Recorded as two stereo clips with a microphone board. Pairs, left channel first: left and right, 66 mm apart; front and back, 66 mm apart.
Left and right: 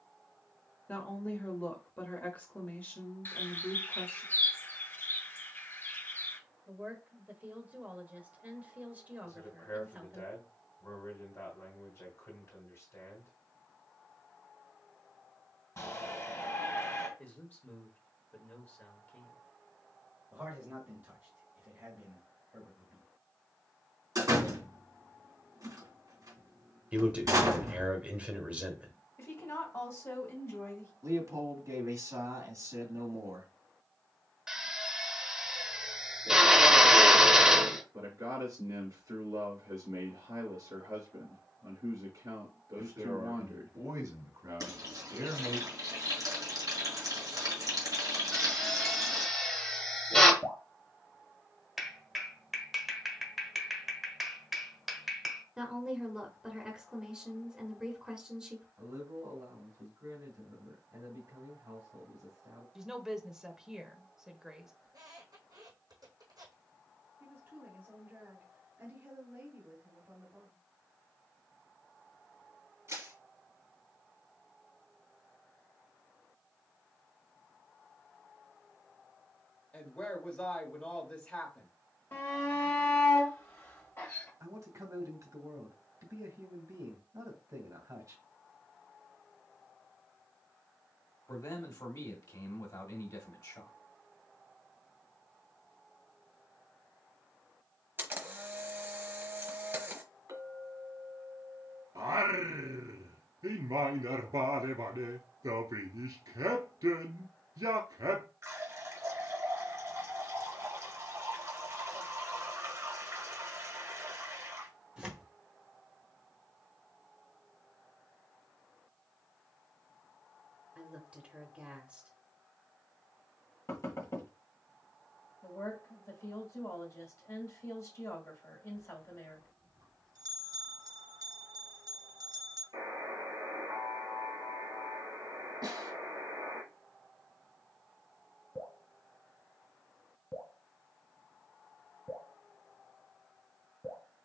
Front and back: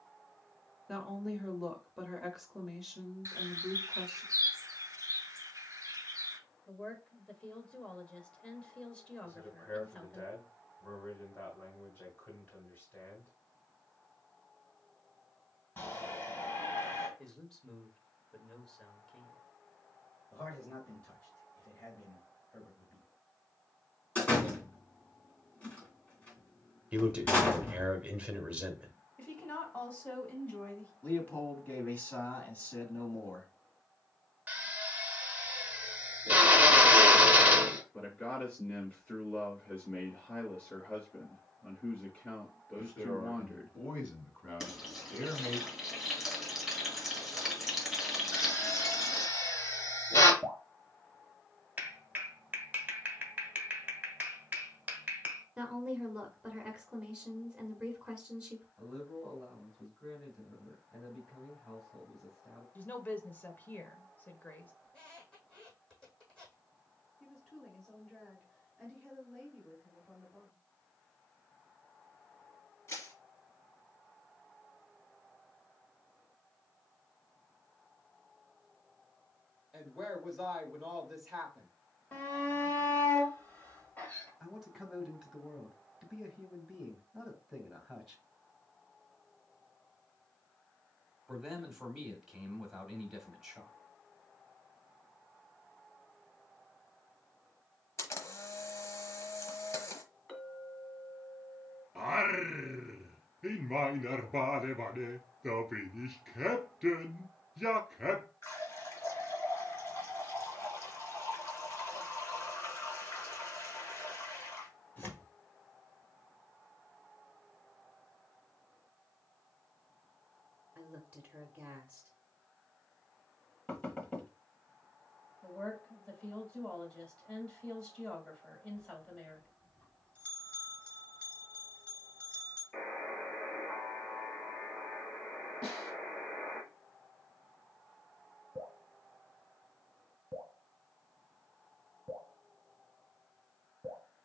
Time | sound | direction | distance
0.9 | a woman speaking | 100° left | 0.9 m
3.2 | a bird | 140° left | 1.0 m
6.7 | a woman speaking | 55° right | 1.2 m
9.2 | a man speaking | 65° left | 2.5 m
15.8 | a shout | 55° left | 2.5 m
17.2 | a man speaking | 65° left | 1.2 m
20.3 | a man speaking | 60° right | 1.7 m
24.1 | a door slam | 70° right | 2.5 m
26.9 | a man speaking | 135° right | 1.2 m
29.2 | a woman speaking | 55° left | 2 m
31.0 | a man speaking | 60° right | 2 m
34.5 | a drill | 155° right | 0.8 m
37.9 | a man speaking | 65° right | 3 m
42.8 | a man speaking | 75° right | 3 m
44.6 | frying | 90° right | 3 m
48.3 | a drill | 10° left | 1.5 m
50.4 | dripping | 50° left | 1.9 m
51.8 | a clap | 175° right | 1.3 m
55.6 | a woman speaking | 140° right | 1.1 m
58.8 | a man speaking | 85° right | 2 m
62.8 | a woman speaking | 15° right | 0.9 m
64.8 | a squeak | 80° right | 3 m
67.2 | a woman speaking | 80° right | 1.5 m
72.9 | crushing | 50° right | 3 m
79.7 | a woman speaking | 100° left | 1.2 m
82.1 | a shout | 50° left | 2 m
84.4 | a man speaking | 95° right | 2.5 m
91.3 | a man speaking | 100° left | 1.8 m
98.0 | a camera shutter | 40° right | 1.0 m
100.3 | a clink | 80° right | 1.8 m
102.0 | singing | 95° right | 0.8 m
108.4 | a running tap | 50° right | 2.5 m
115.0 | tearing paper | 25° right | 1.5 m
120.8 | a woman speaking | 140° right | 0.9 m
123.7 | knocking | 65° left | 1.2 m
125.4 | a woman speaking | 75° left | 2 m
128.8 | a bell | 75° right | 1.7 m
132.7 | a buzzer | 75° right | 2.5 m
135.6 | a snare drum | 80° right | 3.5 m
138.6 | dripping | 155° left | 0.9 m